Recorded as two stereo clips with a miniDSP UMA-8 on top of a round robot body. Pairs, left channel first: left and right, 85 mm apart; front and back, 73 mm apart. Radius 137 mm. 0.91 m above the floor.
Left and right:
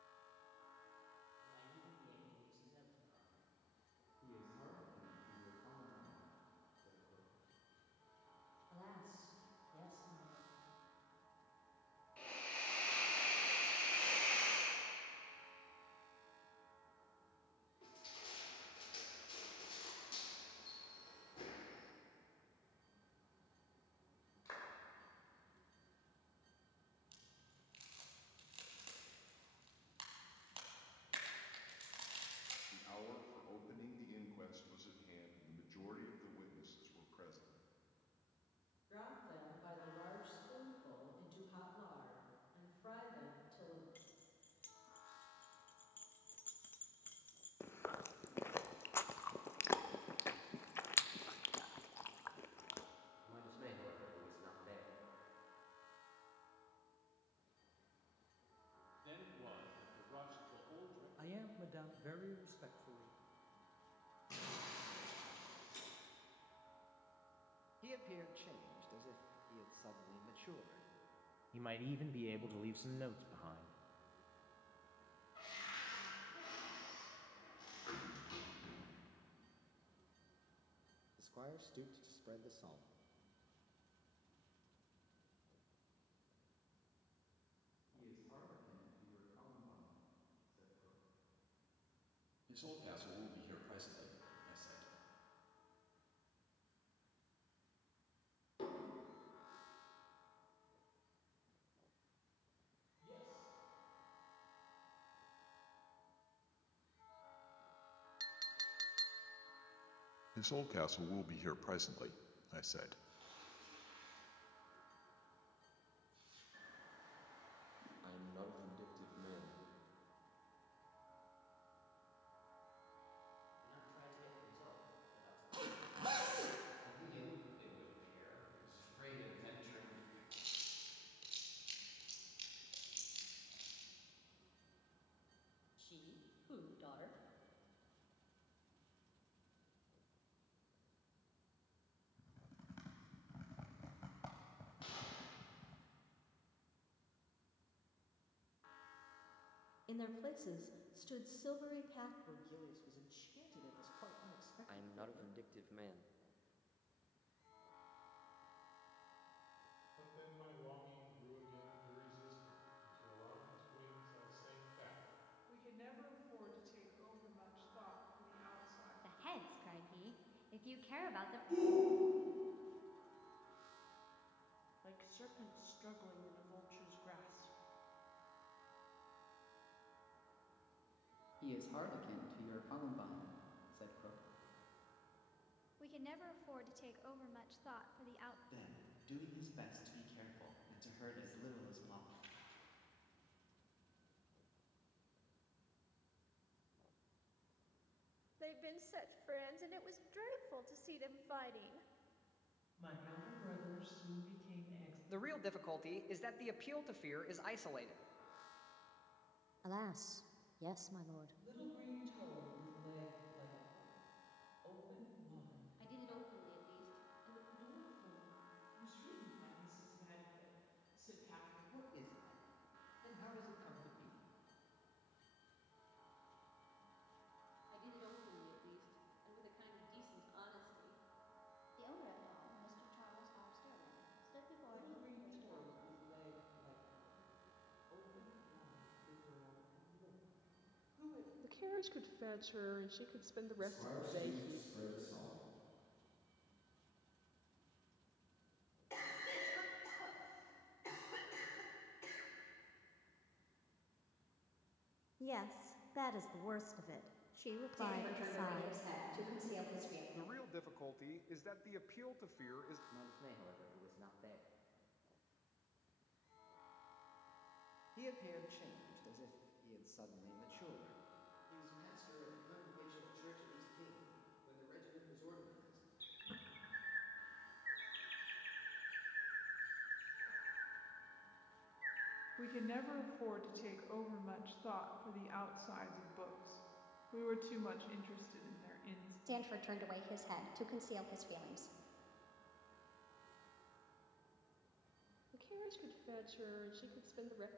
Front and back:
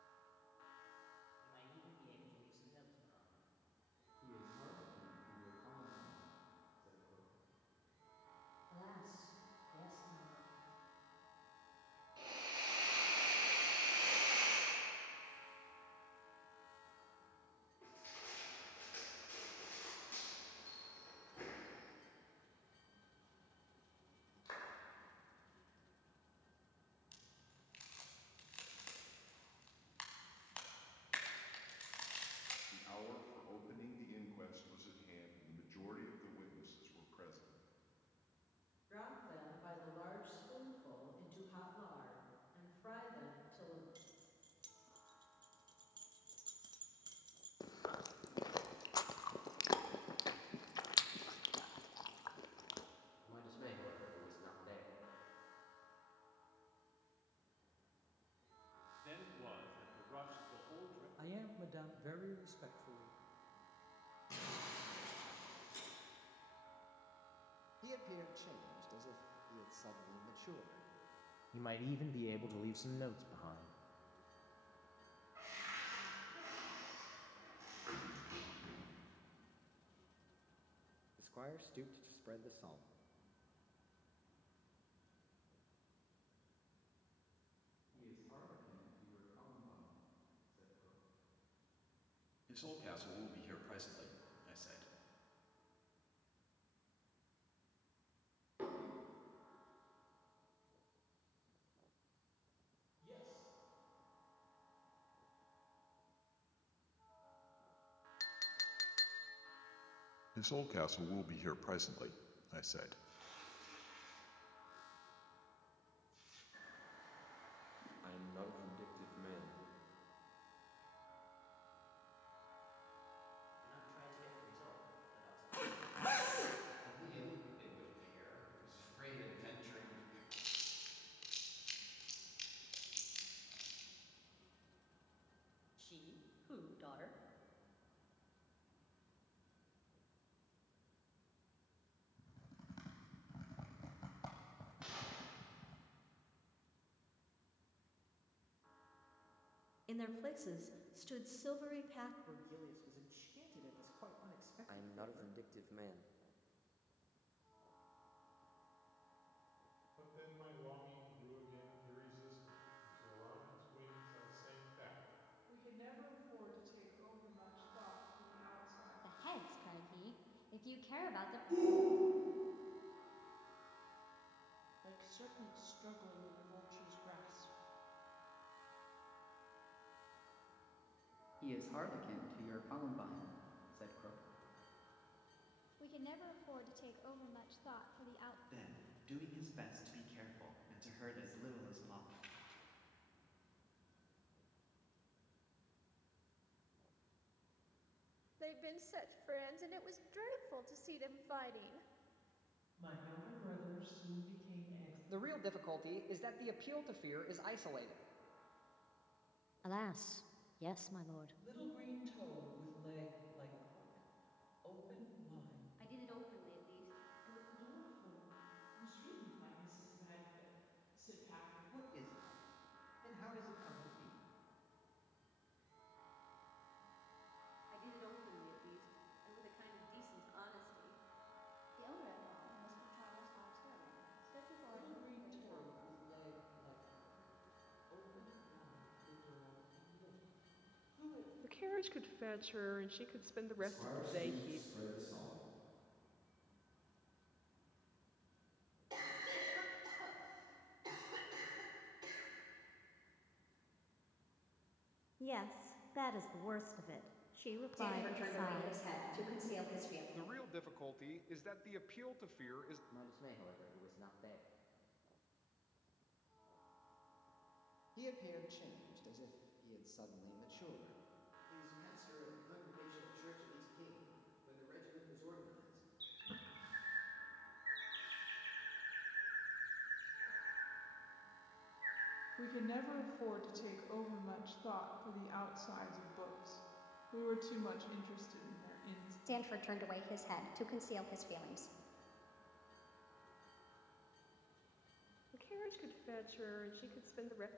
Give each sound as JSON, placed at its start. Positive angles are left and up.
{"t": 1.4, "sound": "a man speaking", "azimuth_deg": -55, "distance_m": 4.5}
{"t": 4.2, "sound": "a man speaking", "azimuth_deg": 115, "distance_m": 3.0}
{"t": 8.7, "sound": "a woman speaking", "azimuth_deg": 25, "distance_m": 5.0}
{"t": 12.2, "sound": "a hiss", "azimuth_deg": 165, "distance_m": 2.5}
{"t": 17.8, "sound": "crushing", "azimuth_deg": 70, "distance_m": 1.0}
{"t": 24.4, "sound": "a clap", "azimuth_deg": 35, "distance_m": 4.0}
{"t": 27.1, "sound": "a crack", "azimuth_deg": -75, "distance_m": 1.6}
{"t": 32.7, "sound": "a man speaking", "azimuth_deg": 50, "distance_m": 2.0}
{"t": 38.9, "sound": "a woman speaking", "azimuth_deg": 65, "distance_m": 4.0}
{"t": 44.0, "sound": "keys jangling", "azimuth_deg": 160, "distance_m": 0.9}
{"t": 47.6, "sound": "chewing", "azimuth_deg": 30, "distance_m": 0.5}
{"t": 53.2, "sound": "a man speaking", "azimuth_deg": -25, "distance_m": 3.5}
{"t": 59.0, "sound": "a man speaking", "azimuth_deg": -120, "distance_m": 2.5}
{"t": 61.2, "sound": "a man speaking", "azimuth_deg": -150, "distance_m": 0.9}
{"t": 64.3, "sound": "crumpling", "azimuth_deg": 45, "distance_m": 7.5}
{"t": 67.8, "sound": "a man speaking", "azimuth_deg": -160, "distance_m": 1.2}
{"t": 71.5, "sound": "a man speaking", "azimuth_deg": -25, "distance_m": 0.6}
{"t": 75.3, "sound": "a cupboard door", "azimuth_deg": 125, "distance_m": 2.5}
{"t": 81.2, "sound": "a man speaking", "azimuth_deg": -115, "distance_m": 0.7}
{"t": 87.9, "sound": "a man speaking", "azimuth_deg": 50, "distance_m": 3.5}
{"t": 92.5, "sound": "a man speaking", "azimuth_deg": -80, "distance_m": 2.5}
{"t": 98.6, "sound": "dishes clattering", "azimuth_deg": 110, "distance_m": 2.0}
{"t": 103.0, "sound": "a man speaking", "azimuth_deg": 85, "distance_m": 4.5}
{"t": 108.2, "sound": "a clink", "azimuth_deg": -45, "distance_m": 0.5}
{"t": 110.3, "sound": "a man speaking", "azimuth_deg": 40, "distance_m": 0.5}
{"t": 113.1, "sound": "tearing paper", "azimuth_deg": -95, "distance_m": 3.0}
{"t": 116.5, "sound": "a bird", "azimuth_deg": -45, "distance_m": 4.5}
{"t": 118.0, "sound": "a man speaking", "azimuth_deg": -120, "distance_m": 1.7}
{"t": 123.6, "sound": "a man speaking", "azimuth_deg": 85, "distance_m": 4.5}
{"t": 125.5, "sound": "a zipper", "azimuth_deg": -65, "distance_m": 1.1}
{"t": 126.8, "sound": "a man speaking", "azimuth_deg": 85, "distance_m": 6.5}
{"t": 130.3, "sound": "chewing", "azimuth_deg": -80, "distance_m": 0.6}
{"t": 135.8, "sound": "a woman speaking", "azimuth_deg": 80, "distance_m": 1.8}
{"t": 142.2, "sound": "typing on a keyboard", "azimuth_deg": 40, "distance_m": 0.7}
{"t": 144.8, "sound": "a gunshot", "azimuth_deg": 100, "distance_m": 2.5}
{"t": 149.9, "sound": "a woman speaking", "azimuth_deg": 90, "distance_m": 1.2}
{"t": 152.3, "sound": "a man speaking", "azimuth_deg": 125, "distance_m": 1.2}
{"t": 154.7, "sound": "a man speaking", "azimuth_deg": -155, "distance_m": 0.9}
{"t": 160.0, "sound": "a man speaking", "azimuth_deg": 120, "distance_m": 4.5}
{"t": 165.5, "sound": "a woman speaking", "azimuth_deg": 175, "distance_m": 5.0}
{"t": 169.0, "sound": "a woman speaking", "azimuth_deg": -20, "distance_m": 1.5}
{"t": 171.5, "sound": "a shout", "azimuth_deg": -170, "distance_m": 5.0}
{"t": 174.8, "sound": "a woman speaking", "azimuth_deg": 155, "distance_m": 1.7}
{"t": 181.4, "sound": "a man speaking", "azimuth_deg": 75, "distance_m": 1.7}
{"t": 185.8, "sound": "a woman speaking", "azimuth_deg": 0, "distance_m": 0.9}
{"t": 188.5, "sound": "a man speaking", "azimuth_deg": 105, "distance_m": 2.5}
{"t": 192.1, "sound": "a splash", "azimuth_deg": -100, "distance_m": 4.0}
{"t": 198.4, "sound": "a woman speaking", "azimuth_deg": -140, "distance_m": 0.7}
{"t": 202.8, "sound": "a woman speaking", "azimuth_deg": 180, "distance_m": 5.5}
{"t": 205.1, "sound": "a man speaking", "azimuth_deg": 180, "distance_m": 0.9}
{"t": 209.6, "sound": "a woman speaking", "azimuth_deg": -70, "distance_m": 0.6}
{"t": 211.4, "sound": "a woman speaking", "azimuth_deg": -80, "distance_m": 5.5}
{"t": 215.8, "sound": "a woman speaking", "azimuth_deg": 70, "distance_m": 1.6}
{"t": 217.5, "sound": "a woman speaking", "azimuth_deg": 35, "distance_m": 8.0}
{"t": 221.7, "sound": "a man speaking", "azimuth_deg": 80, "distance_m": 3.0}
{"t": 227.7, "sound": "a woman speaking", "azimuth_deg": -125, "distance_m": 2.0}
{"t": 231.8, "sound": "a woman speaking", "azimuth_deg": 125, "distance_m": 1.9}
{"t": 234.6, "sound": "a woman speaking", "azimuth_deg": -30, "distance_m": 3.0}
{"t": 241.4, "sound": "a woman speaking", "azimuth_deg": -110, "distance_m": 0.7}
{"t": 243.6, "sound": "a man speaking", "azimuth_deg": 105, "distance_m": 6.5}
{"t": 248.9, "sound": "a cough", "azimuth_deg": 150, "distance_m": 3.5}
{"t": 255.2, "sound": "a woman speaking", "azimuth_deg": 45, "distance_m": 0.6}
{"t": 257.8, "sound": "a woman speaking", "azimuth_deg": -50, "distance_m": 4.5}
{"t": 260.1, "sound": "a man speaking", "azimuth_deg": 70, "distance_m": 0.7}
{"t": 262.9, "sound": "a man speaking", "azimuth_deg": -35, "distance_m": 1.1}
{"t": 268.0, "sound": "a man speaking", "azimuth_deg": 30, "distance_m": 1.4}
{"t": 271.5, "sound": "a man speaking", "azimuth_deg": 125, "distance_m": 4.5}
{"t": 276.0, "sound": "a bird", "azimuth_deg": -155, "distance_m": 1.4}
{"t": 282.4, "sound": "a woman speaking", "azimuth_deg": 20, "distance_m": 1.6}
{"t": 289.3, "sound": "a woman speaking", "azimuth_deg": -45, "distance_m": 1.3}
{"t": 295.3, "sound": "a woman speaking", "azimuth_deg": -65, "distance_m": 1.1}